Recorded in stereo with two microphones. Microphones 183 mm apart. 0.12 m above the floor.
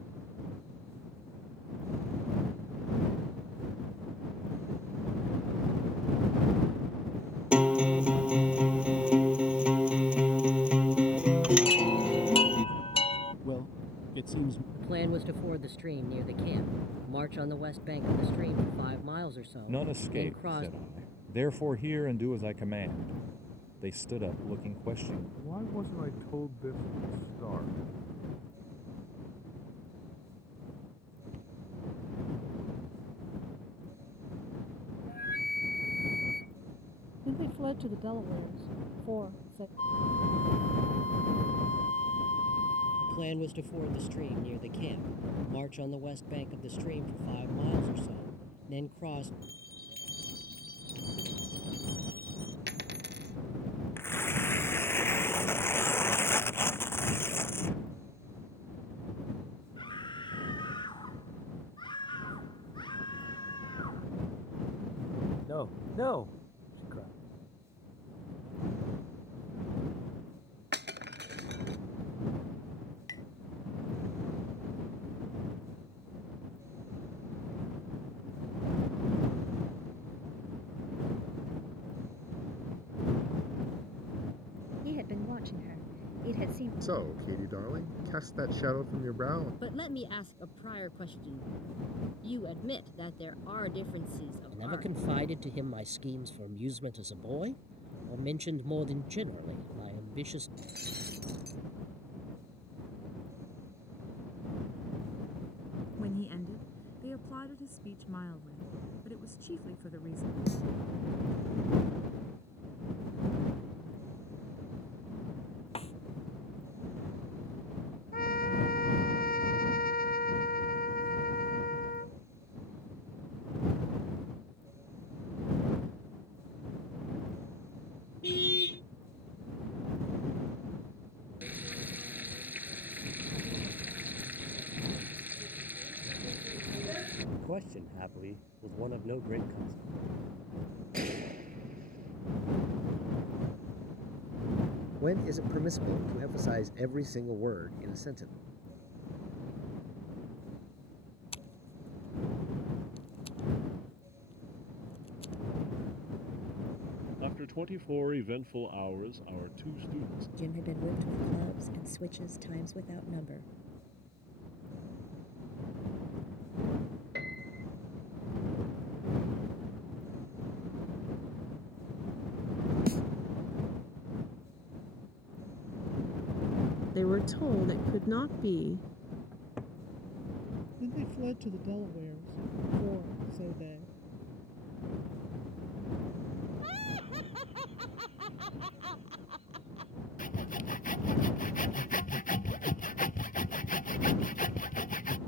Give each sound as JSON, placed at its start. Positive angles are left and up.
{"t": 7.5, "sound": "a guitar", "side_deg": -5}
{"t": 11.7, "sound": "a chime", "side_deg": 35}
{"t": 13.4, "sound": "a man speaking", "side_deg": 25}
{"t": 14.7, "sound": "a man speaking", "side_deg": -80}
{"t": 19.7, "sound": "a man speaking", "side_deg": -15}
{"t": 25.4, "sound": "a man speaking", "side_deg": 15}
{"t": 31.3, "sound": "a cupboard door", "side_deg": -45}
{"t": 35.1, "sound": "a flute", "side_deg": 65}
{"t": 37.2, "sound": "a woman speaking", "side_deg": -30}
{"t": 39.8, "sound": "a flute", "side_deg": 45}
{"t": 43.0, "sound": "a man speaking", "side_deg": 50}
{"t": 49.4, "sound": "a bell", "side_deg": -65}
{"t": 52.7, "sound": "a dropped coin", "side_deg": -80}
{"t": 54.0, "sound": "tearing paper", "side_deg": 15}
{"t": 59.8, "sound": "a scream", "side_deg": 25}
{"t": 65.5, "sound": "a man speaking", "side_deg": 25}
{"t": 70.7, "sound": "breaking glass", "side_deg": -85}
{"t": 73.1, "sound": "tapping", "side_deg": 20}
{"t": 84.8, "sound": "a woman speaking", "side_deg": -60}
{"t": 86.8, "sound": "a man speaking", "side_deg": -25}
{"t": 89.6, "sound": "a man speaking", "side_deg": 30}
{"t": 94.5, "sound": "a man speaking", "side_deg": -40}
{"t": 100.6, "sound": "breaking glass", "side_deg": -70}
{"t": 106.0, "sound": "a woman speaking", "side_deg": 15}
{"t": 110.5, "sound": "a snare drum", "side_deg": 80}
{"t": 115.8, "sound": "a snare drum", "side_deg": 35}
{"t": 118.1, "sound": "a trumpet", "side_deg": 60}
{"t": 128.2, "sound": "a car horn", "side_deg": 70}
{"t": 131.4, "sound": "frying", "side_deg": -10}
{"t": 137.3, "sound": "a man speaking", "side_deg": -50}
{"t": 140.9, "sound": "a gunshot", "side_deg": -60}
{"t": 145.0, "sound": "a man speaking", "side_deg": -75}
{"t": 151.3, "sound": "scissors", "side_deg": 35}
{"t": 157.2, "sound": "a man speaking", "side_deg": -60}
{"t": 160.4, "sound": "a woman speaking", "side_deg": 45}
{"t": 167.2, "sound": "a piano", "side_deg": -85}
{"t": 172.9, "sound": "a snare drum", "side_deg": -60}
{"t": 176.9, "sound": "a woman speaking", "side_deg": 20}
{"t": 179.3, "sound": "a cupboard door", "side_deg": -5}
{"t": 180.8, "sound": "a woman speaking", "side_deg": -50}
{"t": 186.6, "sound": "laughter", "side_deg": -35}
{"t": 190.2, "sound": "sawing", "side_deg": 50}